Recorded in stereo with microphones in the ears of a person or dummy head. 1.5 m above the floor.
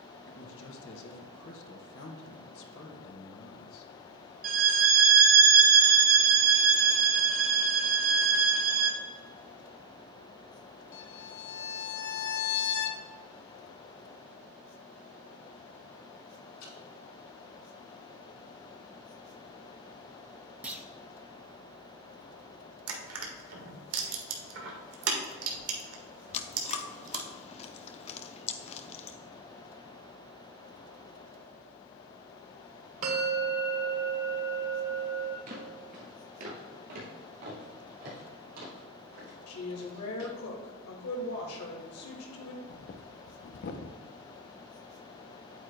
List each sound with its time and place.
0.3 s a man speaking: 70° left (ahead or behind), 1.7 m
4.4 s a violin: 50° right (ahead or behind), 0.8 m
10.9 s a violin: 65° left (ahead or behind), 0.9 m
16.6 s dripping: 80° left, 3.5 m
20.6 s a clunk: 10° right (ahead or behind), 0.6 m
22.9 s crushing: 75° right (ahead or behind), 1.6 m
26.3 s chewing: 30° left (ahead or behind), 0.6 m
33.0 s a bell: 45° right (ahead or behind), 1.5 m
35.5 s footsteps: 30° right (ahead or behind), 1.6 m; by 40.3 s 55° right (ahead or behind), 6 m
39.5 s a woman speaking: 85° left, 1.3 m
42.7 s breathing: 45° left (ahead or behind), 0.6 m